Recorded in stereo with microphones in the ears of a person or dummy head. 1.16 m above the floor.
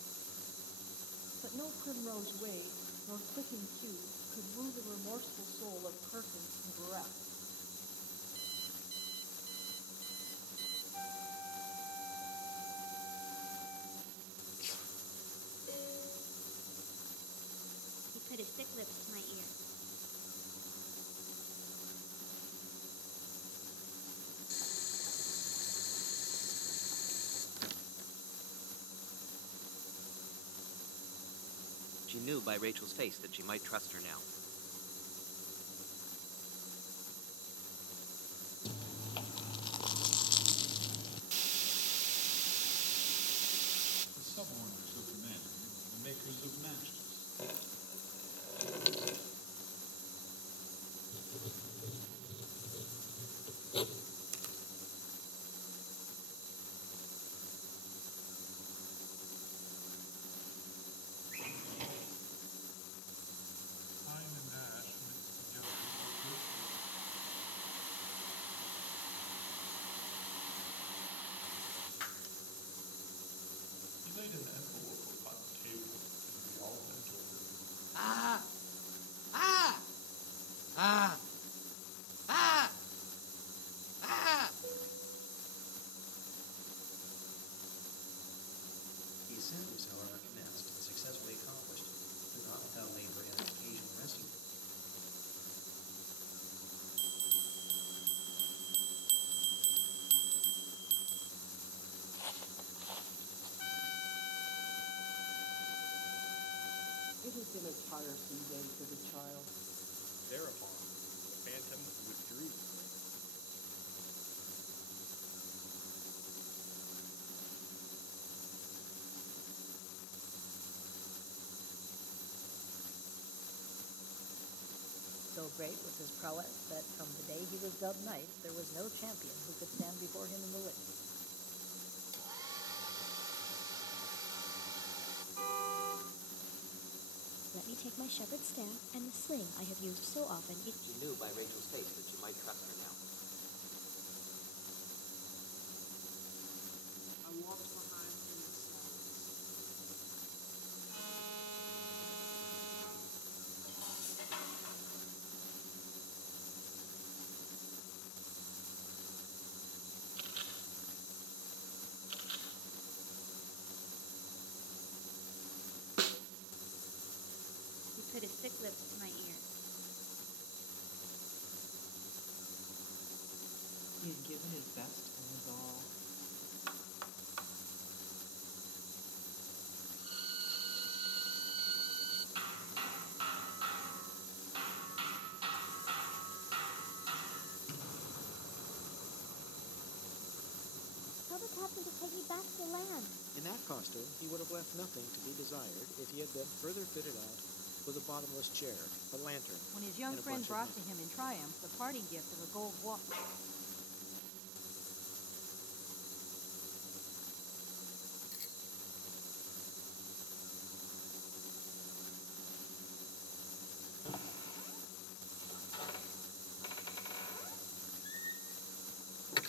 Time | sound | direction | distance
1.4 | a woman speaking | 15° right (ahead or behind) | 2 m
8.3 | an alarm clock | 50° right (ahead or behind) | 1.4 m
10.9 | a flute | centre (ahead or behind) | 6 m
14.2 | tearing paper | 50° left (ahead or behind) | 9.5 m
15.7 | a piano | 45° left (ahead or behind) | 1.6 m
18.1 | a woman speaking | 50° right (ahead or behind) | 1.2 m
24.5 | boiling | 55° left (ahead or behind) | 3.5 m
27.6 | tearing paper | 45° right (ahead or behind) | 0.6 m
32.1 | a man speaking | 60° right (ahead or behind) | 0.5 m
38.6 | chewing | 30° left (ahead or behind) | 0.6 m
41.3 | a hiss | 35° right (ahead or behind) | 1.3 m
44.2 | a man speaking | 40° right (ahead or behind) | 6.5 m
47.4 | dripping | 10° left (ahead or behind) | 5.5 m
51.1 | writing | 25° left (ahead or behind) | 1.1 m
54.3 | a finger snap | 70° right (ahead or behind) | 6 m
61.3 | a drawer | 40° right (ahead or behind) | 3 m
64.0 | a man speaking | 85° left | 7.5 m
65.6 | a hiss | 5° right (ahead or behind) | 1.9 m
72.0 | breaking glass | 55° left (ahead or behind) | 1.9 m
74.0 | a man speaking | 25° right (ahead or behind) | 8 m
78.0 | a scream | 65° left (ahead or behind) | 0.7 m
84.6 | a piano | 45° right (ahead or behind) | 1.6 m
89.3 | a man speaking | 55° left (ahead or behind) | 9 m
93.3 | tearing paper | 60° left (ahead or behind) | 1.1 m
97.0 | a bell | 70° right (ahead or behind) | 0.7 m
102.1 | footsteps | 10° left (ahead or behind) | 1.7 m
103.6 | a trumpet | 70° left (ahead or behind) | 0.5 m
107.2 | a woman speaking | 5° right (ahead or behind) | 2 m
110.3 | a man speaking | 40° left (ahead or behind) | 1.0 m
125.3 | a man speaking | 10° right (ahead or behind) | 0.8 m
129.7 | a thud | 35° right (ahead or behind) | 0.7 m
132.1 | a hair dryer | 15° right (ahead or behind) | 1.8 m
135.3 | a car horn | 45° right (ahead or behind) | 5.5 m
137.5 | a woman speaking | 30° left (ahead or behind) | 0.8 m
140.8 | a man speaking | 15° left (ahead or behind) | 3.5 m
147.2 | a woman speaking | 55° left (ahead or behind) | 4 m
150.9 | an alarm | 80° right | 3 m
153.6 | dishes clattering | 70° left (ahead or behind) | 1.4 m
160.2 | a camera shutter | 40° right (ahead or behind) | 7 m
166.0 | a snare drum | 65° right (ahead or behind) | 0.6 m
168.0 | a woman speaking | 45° right (ahead or behind) | 0.8 m
174.0 | a woman speaking | 35° left (ahead or behind) | 2.0 m
176.7 | knocking | 75° right (ahead or behind) | 1.6 m
180.0 | a violin | 25° right (ahead or behind) | 1.0 m
182.3 | hammering | 25° right (ahead or behind) | 3 m
187.7 | an explosion | 80° left | 7.5 m
191.3 | a woman speaking | 20° left (ahead or behind) | 0.8 m
193.3 | a man speaking | 15° left (ahead or behind) | 0.6 m
199.7 | a woman speaking | 5° left (ahead or behind) | 0.6 m
203.1 | a dog barking | 45° left (ahead or behind) | 6 m
208.3 | a bicycle bell | 50° left (ahead or behind) | 3 m
214.1 | a door slam | 20° left (ahead or behind) | 3.5 m